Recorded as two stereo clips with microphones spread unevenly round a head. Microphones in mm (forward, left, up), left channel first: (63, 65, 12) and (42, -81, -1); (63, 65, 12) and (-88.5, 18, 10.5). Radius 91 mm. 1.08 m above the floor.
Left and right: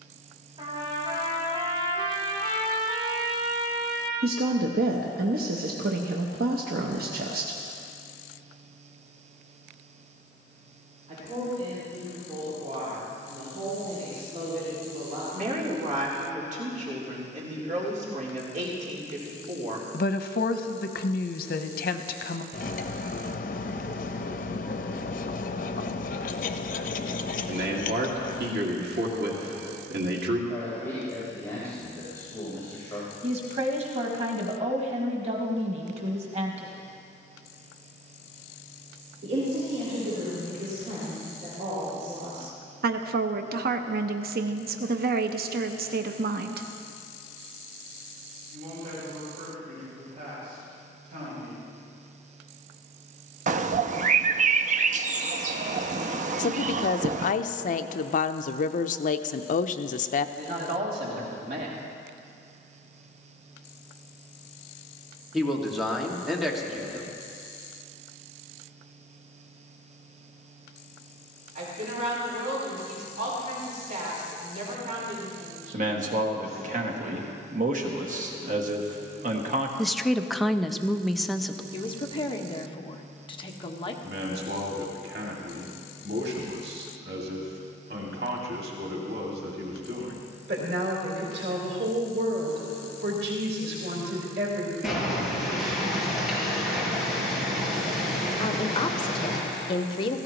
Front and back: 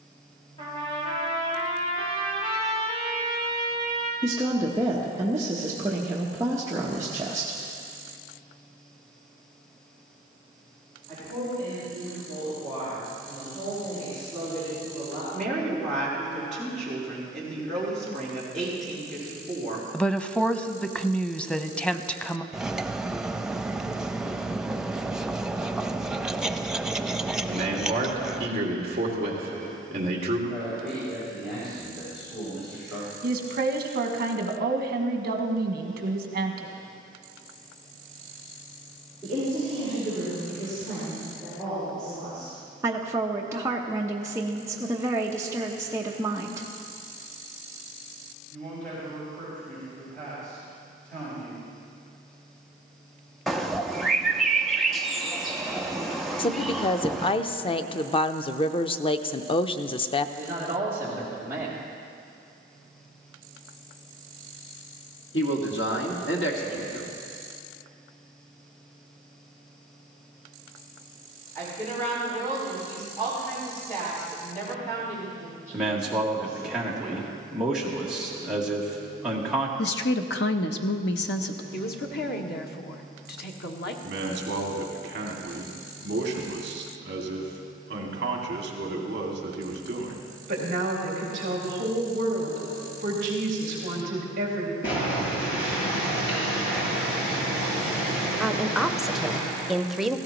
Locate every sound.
0.6 s a trumpet: 45° right, 4.5 m
4.2 s a woman speaking: 85° right, 0.9 m
11.1 s a woman speaking: 60° right, 5 m
15.3 s a woman speaking: 70° right, 3.5 m
19.9 s a woman speaking: 100° left, 0.7 m
22.5 s cutlery clinking: 110° left, 0.5 m
27.5 s a man speaking: 105° right, 2 m
30.5 s a man speaking: 10° left, 4 m
33.2 s a woman speaking: 145° right, 1.3 m
39.2 s a woman speaking: 65° right, 5 m
42.8 s a woman speaking: 85° right, 0.7 m
48.5 s a man speaking: 65° right, 5.5 m
53.5 s a bird: 70° right, 0.6 m
56.4 s a woman speaking: 65° left, 0.5 m
60.4 s a man speaking: 85° right, 2.5 m
65.3 s a man speaking: 10° right, 1.9 m
71.5 s a woman speaking: 60° right, 6 m
75.7 s a man speaking: 75° right, 1.7 m
79.8 s a woman speaking: 10° right, 0.7 m
81.7 s a woman speaking: 25° left, 1.3 m
84.0 s a man speaking: 130° right, 2.5 m
90.5 s a woman speaking: 115° right, 3.5 m
94.8 s boiling: 10° right, 5 m
98.4 s a woman speaking: 110° left, 0.6 m